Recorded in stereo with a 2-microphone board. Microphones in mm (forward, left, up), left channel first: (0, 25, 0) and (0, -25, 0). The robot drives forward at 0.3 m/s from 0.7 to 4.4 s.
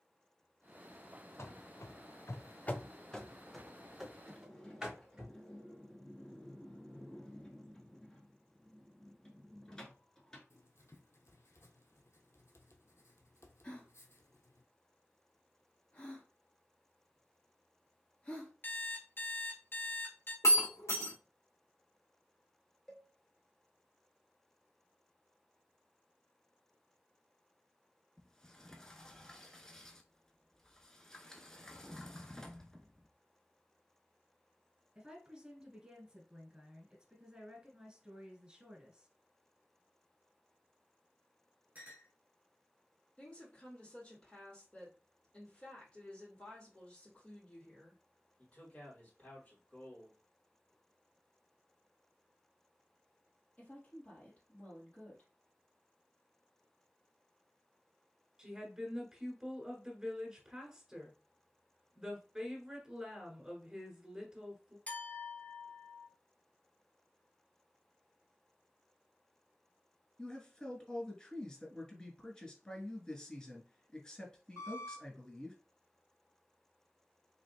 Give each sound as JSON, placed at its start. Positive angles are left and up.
{"t": 1.4, "sound": "running footsteps", "side_deg": 65, "distance_m": 0.9}
{"t": 4.3, "sound": "a sliding door", "side_deg": 10, "distance_m": 1.3}
{"t": 10.5, "sound": "writing", "side_deg": 65, "distance_m": 1.0}
{"t": 13.6, "sound": "a gasp", "side_deg": 20, "distance_m": 1.7}
{"t": 18.6, "sound": "an alarm clock", "side_deg": 40, "distance_m": 1.2}
{"t": 20.4, "sound": "breaking glass", "side_deg": 65, "distance_m": 1.8}
{"t": 22.9, "sound": "a cowbell", "side_deg": 0, "distance_m": 1.0}
{"t": 28.2, "sound": "a sliding door", "side_deg": 10, "distance_m": 0.6}
{"t": 35.0, "sound": "a woman speaking", "side_deg": -20, "distance_m": 1.6}
{"t": 41.8, "sound": "a clink", "side_deg": -35, "distance_m": 2.5}
{"t": 43.2, "sound": "a woman speaking", "side_deg": 25, "distance_m": 3.0}
{"t": 48.4, "sound": "a man speaking", "side_deg": 25, "distance_m": 3.0}
{"t": 53.6, "sound": "a woman speaking", "side_deg": 25, "distance_m": 2.5}
{"t": 58.4, "sound": "a woman speaking", "side_deg": -15, "distance_m": 1.2}
{"t": 64.9, "sound": "a clink", "side_deg": 25, "distance_m": 1.4}
{"t": 70.2, "sound": "a man speaking", "side_deg": 15, "distance_m": 1.1}
{"t": 74.6, "sound": "a squeak", "side_deg": 75, "distance_m": 0.9}